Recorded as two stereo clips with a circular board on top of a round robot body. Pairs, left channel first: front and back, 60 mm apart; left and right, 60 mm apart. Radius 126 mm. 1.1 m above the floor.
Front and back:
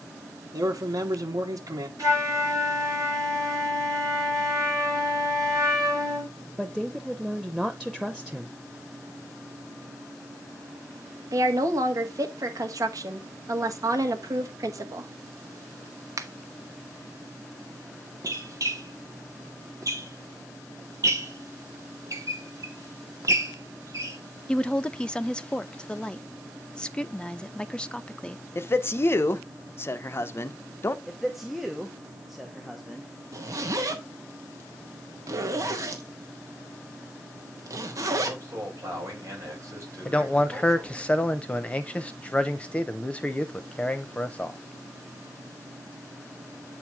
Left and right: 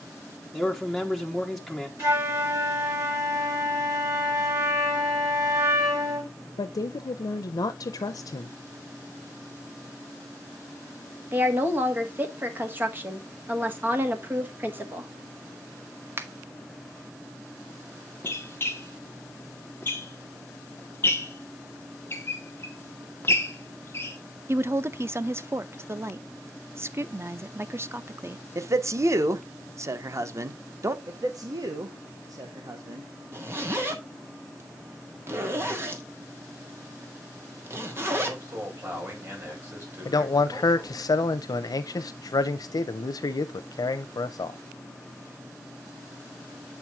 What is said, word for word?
They work for members in Morgan's command. But David had learned not to trust him. They are no longer fit for construction unless on an approved principle. He would hold a piece on his fork to the light, scrutinize it microscopically. If it's you, said her husband. Don't. If it's you, said her husband. I don't want her to settle into an anxious, drudging state and lose her youth with caring for us all.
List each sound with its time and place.
0.5 s a man speaking: straight behind, 1.4 m
2.0 s a flute: 135° right, 4.5 m
6.6 s a woman speaking: 95° left, 0.6 m
11.3 s a woman speaking: 145° right, 1.6 m
16.2 s a finger snap: 145° right, 0.7 m
18.2 s a squeak: 145° left, 0.5 m
24.5 s a woman speaking: 70° right, 0.8 m
28.6 s a man speaking: 50° right, 0.8 m
31.1 s a man speaking: 95° right, 1.1 m
33.3 s a zipper: 140° right, 1.4 m
38.3 s a man speaking: 140° right, 6.5 m
40.0 s a man speaking: 70° left, 0.5 m